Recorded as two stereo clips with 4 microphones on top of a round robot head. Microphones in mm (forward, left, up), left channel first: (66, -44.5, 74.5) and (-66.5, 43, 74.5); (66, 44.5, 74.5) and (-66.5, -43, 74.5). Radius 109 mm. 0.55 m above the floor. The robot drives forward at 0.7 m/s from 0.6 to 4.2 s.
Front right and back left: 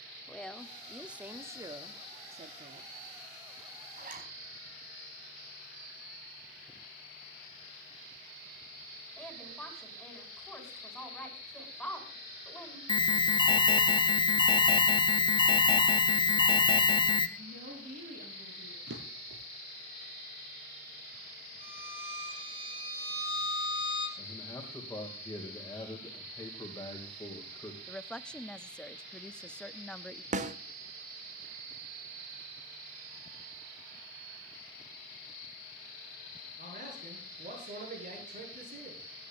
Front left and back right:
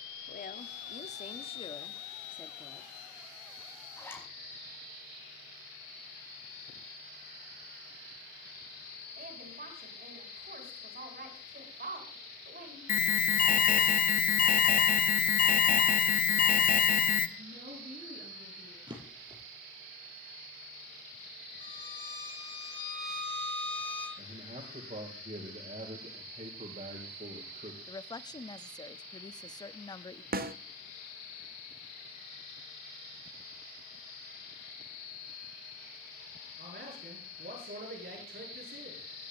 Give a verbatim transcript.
Well, you seem sure, said Philip. They had been watching, and of course it was all right to kill Father. But when... No, really, Uncle dear. An afterthought, he had added a paper bag full of cookies. The reflection necessary to produce a certain number equal. I'm asking what sort of a yank trick this is.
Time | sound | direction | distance
0.3 | a woman speaking | 50° left | 1.6 m
4.0 | a zipper | 110° left | 5 m
9.2 | a woman speaking | 120° right | 6.5 m
12.9 | an alarm | 25° left | 1.4 m
17.4 | a woman speaking | 175° right | 4.5 m
18.9 | a drawer | 150° left | 4 m
21.6 | a violin | 90° left | 6 m
24.2 | a man speaking | 105° right | 3.5 m
27.9 | a woman speaking | 45° left | 1.1 m
30.3 | a snare drum | 170° right | 1.1 m
36.6 | a man speaking | 170° right | 8.5 m